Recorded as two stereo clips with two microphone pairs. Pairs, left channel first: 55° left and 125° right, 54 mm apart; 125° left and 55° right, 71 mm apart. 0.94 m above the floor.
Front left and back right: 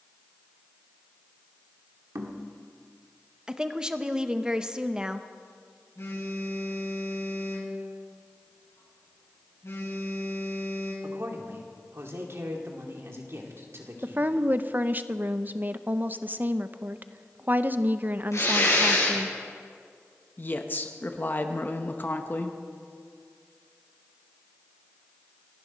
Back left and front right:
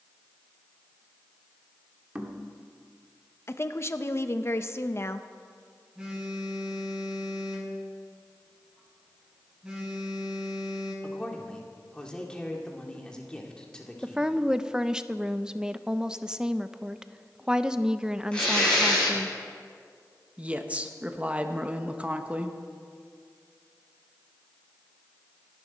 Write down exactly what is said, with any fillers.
I think we shall be leaving very soon now. Accordingly, Jose carried the money as a gift to the king. The firm who had furnished the rooms made almost the same report, quite as meager and unsatisfactory. Yes, replied Merlin laconically.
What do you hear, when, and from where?
2.1 s knocking: 125° right, 1.5 m
3.5 s a woman speaking: 165° left, 0.7 m
6.0 s a phone buzzing: 30° left, 7.5 m
11.0 s a man speaking: 155° right, 2.5 m
14.0 s a woman speaking: 120° right, 0.6 m
18.3 s tearing paper: 55° left, 8 m
20.4 s a woman speaking: 15° left, 1.0 m